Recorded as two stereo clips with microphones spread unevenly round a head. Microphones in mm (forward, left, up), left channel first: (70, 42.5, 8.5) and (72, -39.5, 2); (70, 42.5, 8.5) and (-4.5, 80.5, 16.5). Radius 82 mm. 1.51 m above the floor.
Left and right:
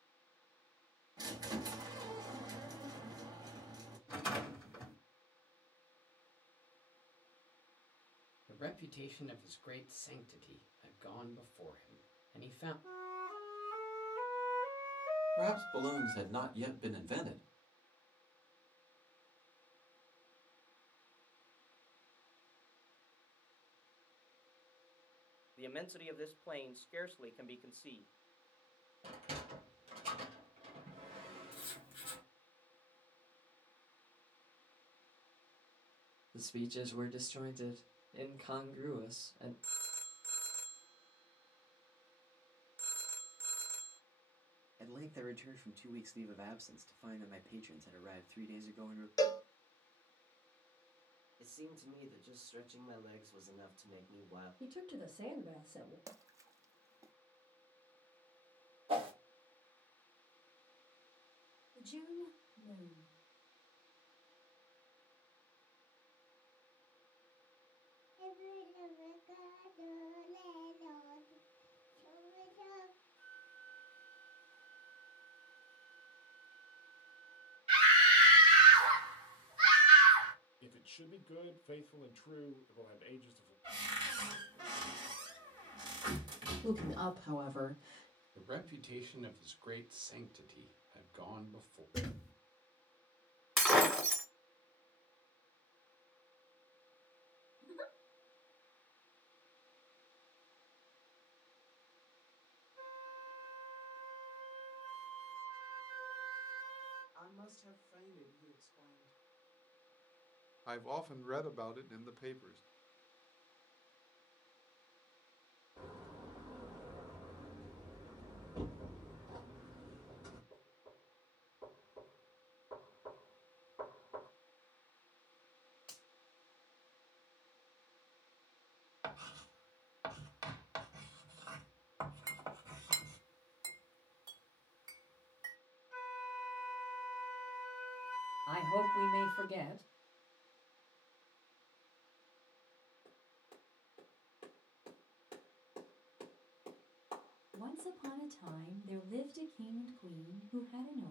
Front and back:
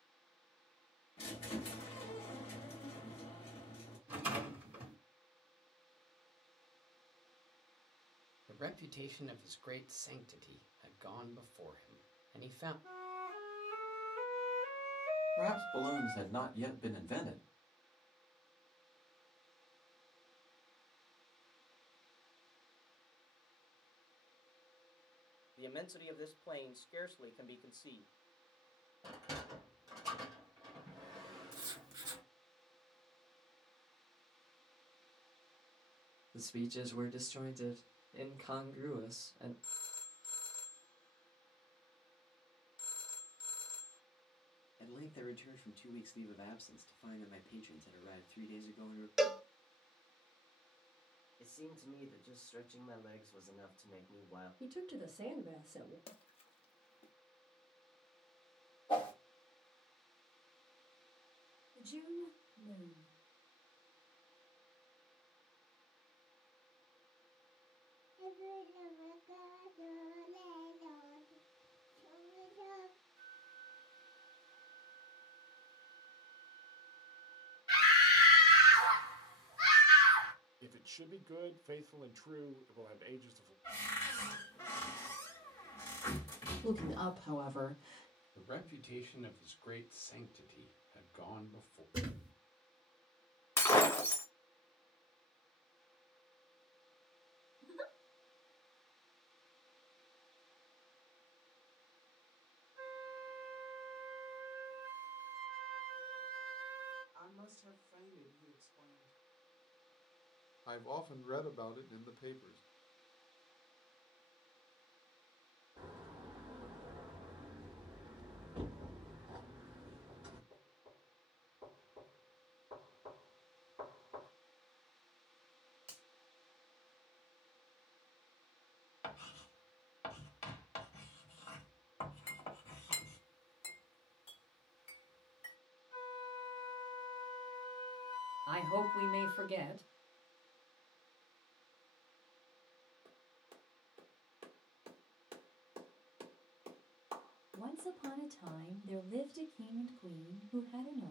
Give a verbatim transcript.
The reputation of his great sanctity had gone before him, and he found... Perhaps balloons had not yet been invented. The immensity of this plane scarcely can be conceived. The speeches were disjointed, incongruous, and... At length I returned from two weeks' leave of absence to find that my patrons had arrived three days ago and were... It seemed to me that just stretching my legs was enough to make me wild. He took to the sand baths at once. The June moon. If it should be good, faithful, and true, it will have ages to... Looking up, however, the reputation of his great sanctity had gone before. I must have fainted, he explained. I've often read about it in the papers. I hope we may forget. Once upon a time, there lived a king and queen who had a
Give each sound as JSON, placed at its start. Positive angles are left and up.
{"t": 1.2, "sound": "a squeak", "azimuth_deg": -55, "distance_m": 1.0}
{"t": 4.1, "sound": "a rattle", "azimuth_deg": -170, "distance_m": 2.0}
{"t": 8.5, "sound": "a man speaking", "azimuth_deg": 115, "distance_m": 0.8}
{"t": 12.8, "sound": "a flute", "azimuth_deg": -165, "distance_m": 1.1}
{"t": 15.4, "sound": "a man speaking", "azimuth_deg": -85, "distance_m": 1.2}
{"t": 25.6, "sound": "a man speaking", "azimuth_deg": 15, "distance_m": 0.6}
{"t": 29.0, "sound": "a sliding door", "azimuth_deg": -135, "distance_m": 0.5}
{"t": 31.5, "sound": "writing", "azimuth_deg": 120, "distance_m": 1.1}
{"t": 36.3, "sound": "a man speaking", "azimuth_deg": -140, "distance_m": 0.7}
{"t": 39.6, "sound": "a phone ringing", "azimuth_deg": -25, "distance_m": 0.6}
{"t": 44.8, "sound": "a man speaking", "azimuth_deg": -25, "distance_m": 0.6}
{"t": 49.2, "sound": "a cowbell", "azimuth_deg": 75, "distance_m": 0.5}
{"t": 51.4, "sound": "a man speaking", "azimuth_deg": -110, "distance_m": 1.0}
{"t": 54.6, "sound": "a woman speaking", "azimuth_deg": -145, "distance_m": 0.8}
{"t": 56.1, "sound": "a splash", "azimuth_deg": -35, "distance_m": 0.6}
{"t": 58.9, "sound": "a whoosh", "azimuth_deg": -90, "distance_m": 0.7}
{"t": 61.8, "sound": "a woman speaking", "azimuth_deg": -175, "distance_m": 1.8}
{"t": 68.2, "sound": "singing", "azimuth_deg": -165, "distance_m": 1.9}
{"t": 73.2, "sound": "a flute", "azimuth_deg": -100, "distance_m": 1.0}
{"t": 77.7, "sound": "a scream", "azimuth_deg": -135, "distance_m": 1.1}
{"t": 80.6, "sound": "a man speaking", "azimuth_deg": 105, "distance_m": 0.6}
{"t": 83.6, "sound": "a cupboard door", "azimuth_deg": -85, "distance_m": 1.6}
{"t": 86.6, "sound": "a woman speaking", "azimuth_deg": -150, "distance_m": 1.1}
{"t": 88.3, "sound": "a man speaking", "azimuth_deg": -65, "distance_m": 1.1}
{"t": 91.9, "sound": "a thud", "azimuth_deg": 175, "distance_m": 1.7}
{"t": 93.6, "sound": "breaking glass", "azimuth_deg": 10, "distance_m": 1.5}
{"t": 97.6, "sound": "a giggle", "azimuth_deg": 90, "distance_m": 1.3}
{"t": 102.8, "sound": "a flute", "azimuth_deg": 180, "distance_m": 2.0}
{"t": 107.1, "sound": "a woman speaking", "azimuth_deg": -170, "distance_m": 1.8}
{"t": 110.7, "sound": "a man speaking", "azimuth_deg": 5, "distance_m": 0.6}
{"t": 115.8, "sound": "a door slam", "azimuth_deg": -160, "distance_m": 1.7}
{"t": 120.5, "sound": "knocking", "azimuth_deg": -160, "distance_m": 1.8}
{"t": 125.9, "sound": "a finger snap", "azimuth_deg": -170, "distance_m": 1.8}
{"t": 129.0, "sound": "writing", "azimuth_deg": -45, "distance_m": 1.1}
{"t": 132.3, "sound": "a clink", "azimuth_deg": -50, "distance_m": 0.9}
{"t": 135.9, "sound": "a flute", "azimuth_deg": 0, "distance_m": 1.2}
{"t": 138.5, "sound": "a man speaking", "azimuth_deg": 165, "distance_m": 0.8}
{"t": 143.1, "sound": "a clap", "azimuth_deg": 155, "distance_m": 1.3}
{"t": 147.5, "sound": "a woman speaking", "azimuth_deg": -140, "distance_m": 1.0}